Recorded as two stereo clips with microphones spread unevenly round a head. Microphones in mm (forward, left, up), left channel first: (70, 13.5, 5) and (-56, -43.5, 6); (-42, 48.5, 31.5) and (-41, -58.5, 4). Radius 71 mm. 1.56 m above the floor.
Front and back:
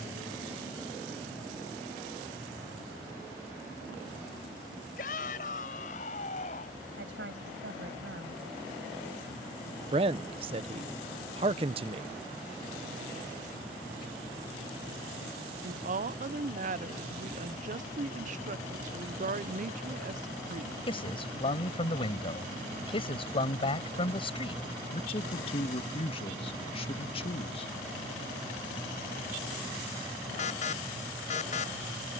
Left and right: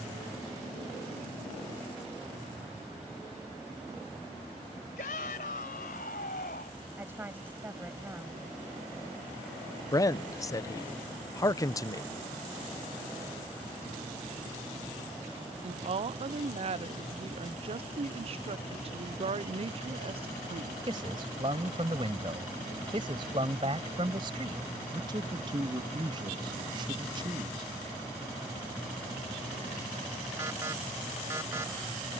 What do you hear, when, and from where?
5.0 s a shout: 60° left; by 6.8 s 70° left
7.0 s a woman speaking: 165° right
9.9 s a man speaking: 150° left
15.6 s a woman speaking: 120° right
20.9 s a man speaking: 30° right
24.9 s a man speaking: 25° right
30.4 s an alarm: 15° right